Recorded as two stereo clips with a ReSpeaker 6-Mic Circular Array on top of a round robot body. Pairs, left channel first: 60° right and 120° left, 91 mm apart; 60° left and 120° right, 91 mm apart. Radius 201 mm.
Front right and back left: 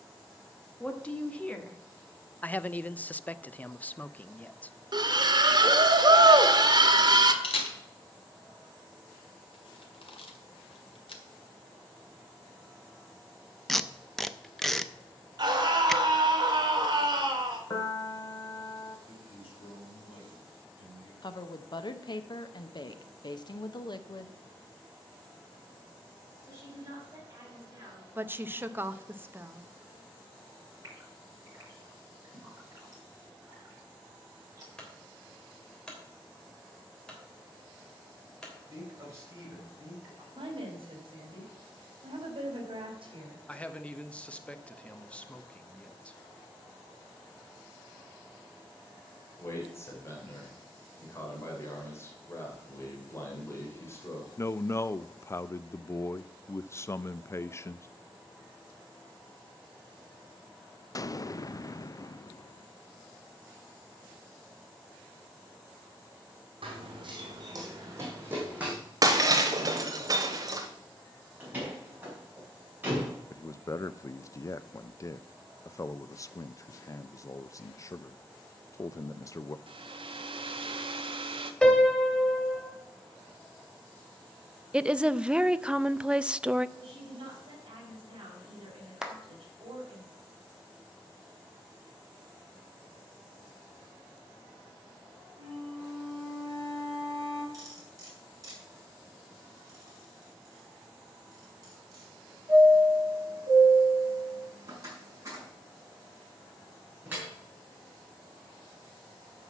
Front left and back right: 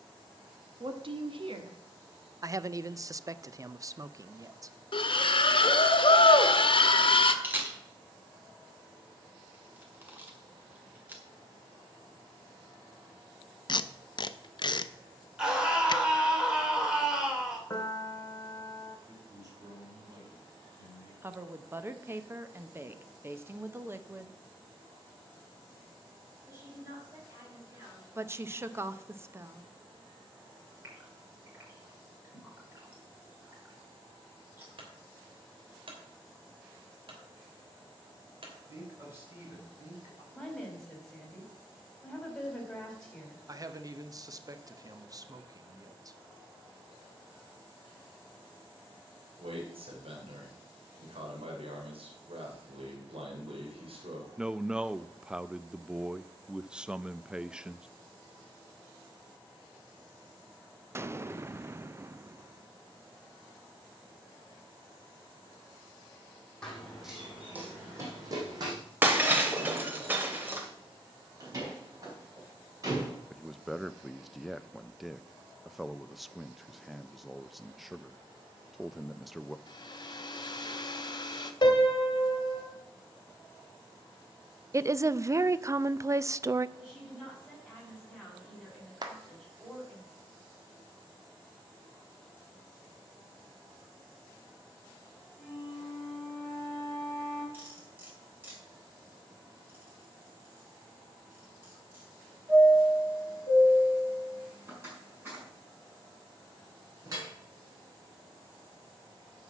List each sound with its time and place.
0.8 s a woman speaking: 135° right, 1.6 m
2.4 s a man speaking: 120° right, 0.6 m
4.9 s a splash: 85° left, 1.1 m
7.4 s a camera shutter: 50° right, 2 m
13.7 s tape being pulled: 25° left, 0.7 m
15.4 s a scream: 160° left, 3.5 m
17.7 s a piano: 5° right, 0.6 m
19.1 s a man speaking: 70° right, 4 m
21.2 s a woman speaking: 65° right, 1.2 m
26.4 s a woman speaking: straight behind, 6.5 m
28.1 s a woman speaking: straight behind, 0.9 m
30.8 s a gasp: 175° left, 6 m
34.8 s a clunk: 140° right, 3 m
38.7 s a man speaking: straight behind, 6 m
40.3 s a woman speaking: 145° left, 4.5 m
43.5 s a man speaking: 130° right, 1.1 m
49.4 s a man speaking: 120° right, 3 m
54.4 s a man speaking: 50° right, 0.5 m
61.0 s an explosion: 75° right, 0.7 m
66.6 s running footsteps: 140° left, 2.5 m; by 68.8 s 160° right, 3 m
69.0 s breaking glass: 170° left, 0.7 m
71.4 s a door slam: 170° right, 4.5 m
73.3 s a man speaking: 35° right, 0.6 m
79.7 s a hair dryer: 100° left, 0.9 m
81.6 s a piano: 20° left, 1.4 m
84.7 s a woman speaking: 165° right, 0.6 m
86.8 s a woman speaking: 155° left, 4.5 m
89.0 s a clap: 160° right, 1.9 m
95.4 s a flute: 155° left, 4 m
97.5 s cutlery clinking: 170° left, 6 m
102.5 s a chime: 175° left, 5.5 m
107.0 s dripping: 170° right, 4.5 m